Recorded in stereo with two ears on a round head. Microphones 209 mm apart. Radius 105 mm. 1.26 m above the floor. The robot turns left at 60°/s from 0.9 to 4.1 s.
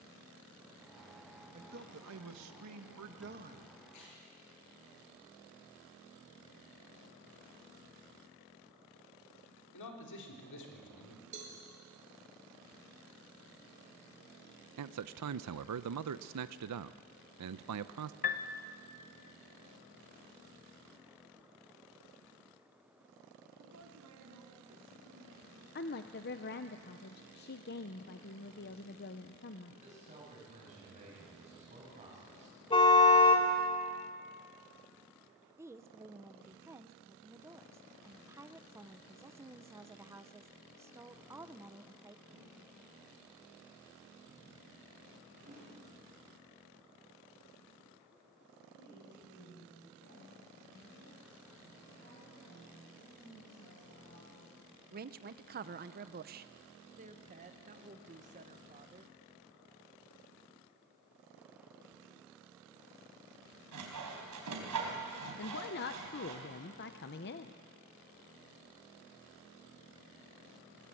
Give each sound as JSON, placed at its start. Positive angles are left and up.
{"t": 1.5, "sound": "a man speaking", "azimuth_deg": -30, "distance_m": 1.7}
{"t": 3.9, "sound": "tearing paper", "side_deg": 80, "distance_m": 9.0}
{"t": 9.7, "sound": "a man speaking", "side_deg": 90, "distance_m": 3.0}
{"t": 11.3, "sound": "a cowbell", "side_deg": -30, "distance_m": 3.5}
{"t": 14.8, "sound": "a man speaking", "side_deg": -70, "distance_m": 0.5}
{"t": 18.2, "sound": "a piano", "side_deg": 35, "distance_m": 0.9}
{"t": 23.6, "sound": "a man speaking", "side_deg": -75, "distance_m": 4.0}
{"t": 25.8, "sound": "a woman speaking", "side_deg": 40, "distance_m": 0.6}
{"t": 29.7, "sound": "a man speaking", "side_deg": -30, "distance_m": 7.0}
{"t": 32.7, "sound": "a car horn", "side_deg": 20, "distance_m": 2.0}
{"t": 35.6, "sound": "a woman speaking", "side_deg": -10, "distance_m": 0.8}
{"t": 42.3, "sound": "a whoosh", "side_deg": -30, "distance_m": 7.5}
{"t": 48.7, "sound": "a woman speaking", "side_deg": 45, "distance_m": 8.5}
{"t": 54.9, "sound": "a woman speaking", "side_deg": -40, "distance_m": 0.7}
{"t": 57.0, "sound": "a woman speaking", "side_deg": -30, "distance_m": 1.2}
{"t": 63.7, "sound": "sawing", "side_deg": -80, "distance_m": 4.0}
{"t": 65.4, "sound": "a woman speaking", "side_deg": 45, "distance_m": 0.6}